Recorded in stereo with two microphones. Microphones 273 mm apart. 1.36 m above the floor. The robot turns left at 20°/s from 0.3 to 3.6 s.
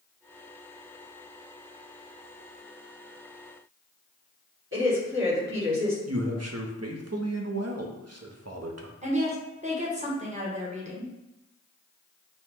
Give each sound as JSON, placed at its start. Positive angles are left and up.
{"t": 4.7, "sound": "a woman speaking", "side_deg": -45, "distance_m": 1.8}
{"t": 6.1, "sound": "a man speaking", "side_deg": -65, "distance_m": 0.7}
{"t": 9.0, "sound": "a woman speaking", "side_deg": -25, "distance_m": 1.3}